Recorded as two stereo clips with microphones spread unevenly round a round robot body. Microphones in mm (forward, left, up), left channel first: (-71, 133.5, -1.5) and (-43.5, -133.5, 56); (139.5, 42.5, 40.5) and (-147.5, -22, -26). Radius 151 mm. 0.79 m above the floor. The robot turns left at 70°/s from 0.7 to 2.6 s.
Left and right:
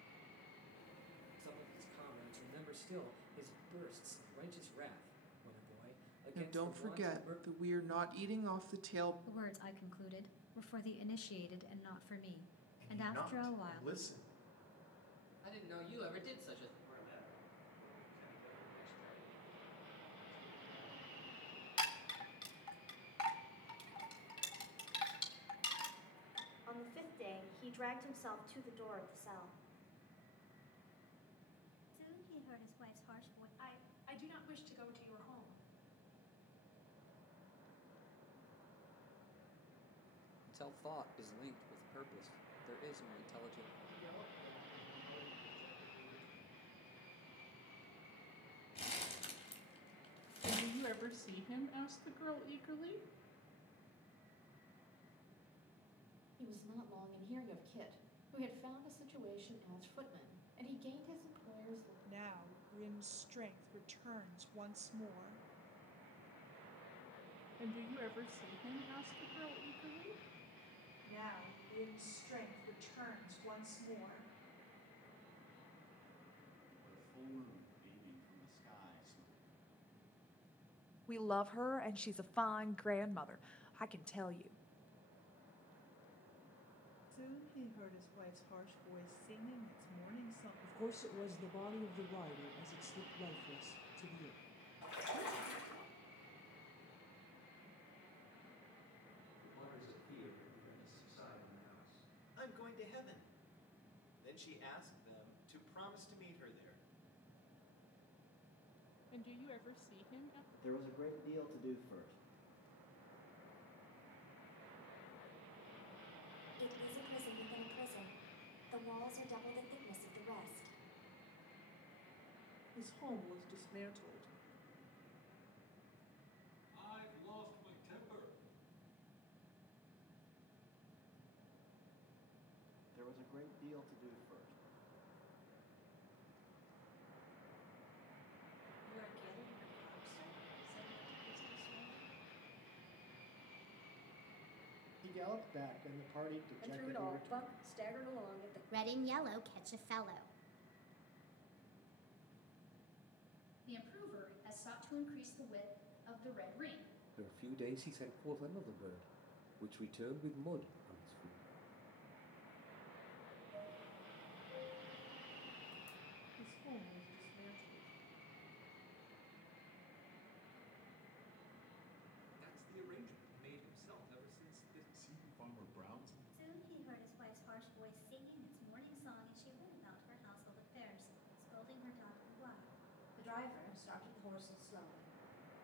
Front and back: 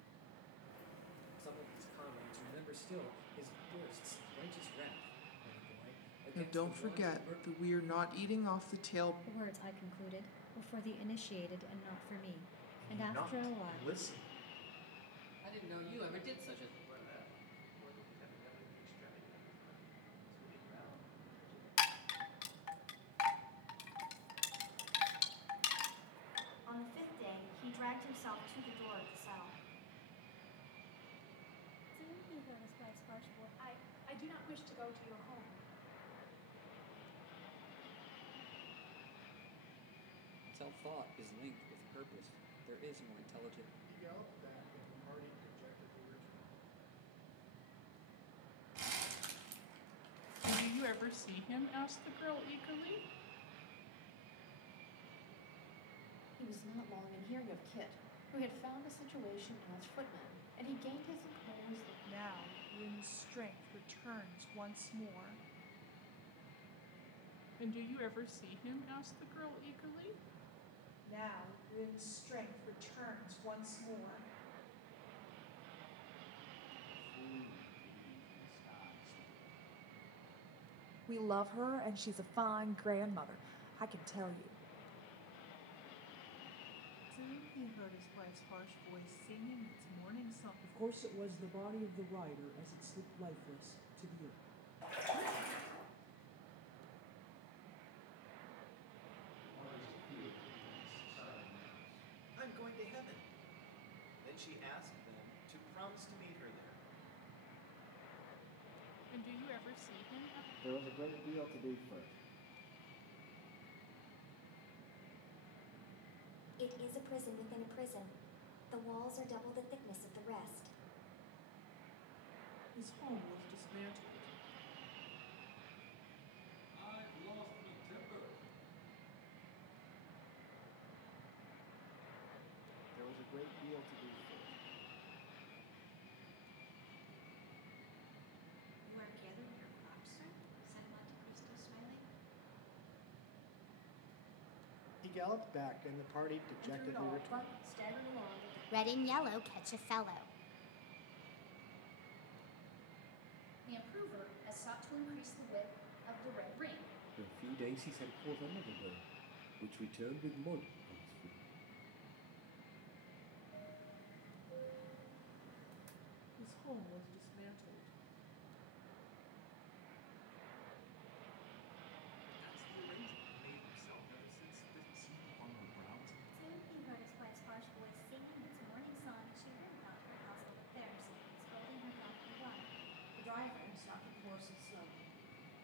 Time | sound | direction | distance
1.4 | a man speaking | 65° right | 1.3 m
6.3 | a woman speaking | 35° right | 0.6 m
9.3 | a woman speaking | 85° left | 0.9 m
12.8 | a man speaking | 70° left | 2 m
15.4 | a man speaking | 130° left | 4 m
16.9 | a man speaking | 95° left | 7 m
21.8 | a chime | 15° left | 1.1 m
26.7 | a woman speaking | straight behind | 2.5 m
31.9 | a woman speaking | 90° left | 1.1 m
33.6 | a woman speaking | 100° left | 3.5 m
40.5 | a man speaking | 155° left | 0.8 m
43.9 | a man speaking | 135° left | 2.5 m
48.8 | crumpling | 165° left | 2.5 m
50.4 | a woman speaking | 25° left | 1.1 m
56.4 | a woman speaking | 10° right | 1.6 m
62.0 | a woman speaking | 140° right | 0.7 m
67.6 | a woman speaking | 10° left | 0.9 m
71.0 | a woman speaking | 80° left | 2.5 m
76.8 | a man speaking | 170° left | 5.5 m
81.1 | a woman speaking | 155° left | 0.5 m
87.1 | a woman speaking | 50° left | 1.4 m
90.6 | a woman speaking | 140° left | 0.8 m
94.8 | a splash | 100° left | 6.5 m
99.4 | a man speaking | 85° left | 8.5 m
102.4 | a man speaking | 140° left | 3 m
109.1 | a woman speaking | 35° left | 0.6 m
110.5 | a man speaking | 105° left | 1.5 m
116.6 | a woman speaking | 60° left | 3 m
122.8 | a woman speaking | 175° left | 2 m
126.7 | a man speaking | 80° left | 8.5 m
132.8 | a man speaking | 10° left | 1.1 m
138.8 | a woman speaking | 140° left | 5.5 m
145.0 | a man speaking | 5° right | 1.1 m
146.6 | a woman speaking | straight behind | 2.5 m
148.7 | a woman speaking | 30° right | 0.6 m
153.7 | a woman speaking | 135° left | 5.5 m
157.2 | a man speaking | 165° right | 0.8 m
163.5 | a chime | 165° right | 1.9 m
166.4 | a woman speaking | 65° left | 1.2 m
172.4 | a man speaking | 35° right | 1.7 m
174.9 | a man speaking | 165° left | 4 m
176.3 | a woman speaking | 140° left | 4 m
183.2 | a woman speaking | 135° left | 2.5 m